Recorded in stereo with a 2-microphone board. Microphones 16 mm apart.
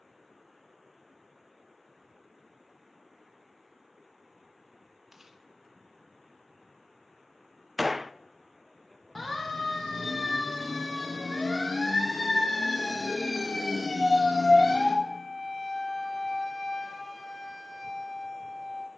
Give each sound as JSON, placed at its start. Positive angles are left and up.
{"t": 5.1, "sound": "chewing", "side_deg": -20, "distance_m": 1.9}
{"t": 7.8, "sound": "a gunshot", "side_deg": -5, "distance_m": 0.5}
{"t": 9.2, "sound": "a siren", "side_deg": 20, "distance_m": 2.5}
{"t": 15.0, "sound": "a flute", "side_deg": 35, "distance_m": 4.5}